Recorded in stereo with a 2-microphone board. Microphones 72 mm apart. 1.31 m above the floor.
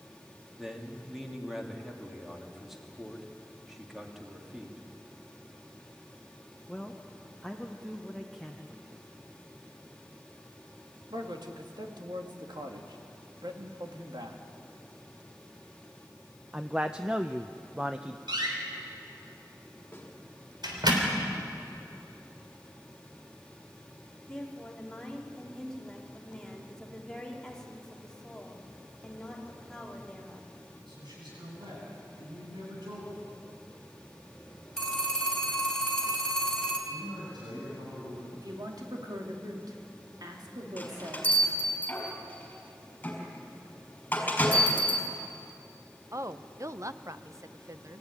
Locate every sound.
0.6 s a man speaking: 5° right (ahead or behind), 2.5 m
6.7 s a man speaking: centre (ahead or behind), 1.2 m
11.1 s a man speaking: 75° right (ahead or behind), 2.5 m
16.5 s a man speaking: 10° right (ahead or behind), 0.6 m
18.3 s a door slam: 75° right (ahead or behind), 3.5 m
19.9 s a snare drum: 25° left (ahead or behind), 3 m
24.3 s a woman speaking: 5° left (ahead or behind), 3 m
30.9 s a man speaking: 80° right, 10 m
34.8 s a phone ringing: 10° left (ahead or behind), 5 m
36.9 s a man speaking: 70° right (ahead or behind), 7.5 m
38.3 s a woman speaking: 60° right (ahead or behind), 2.5 m
40.8 s a bell: 25° left (ahead or behind), 5 m
46.1 s a woman speaking: 45° right (ahead or behind), 0.7 m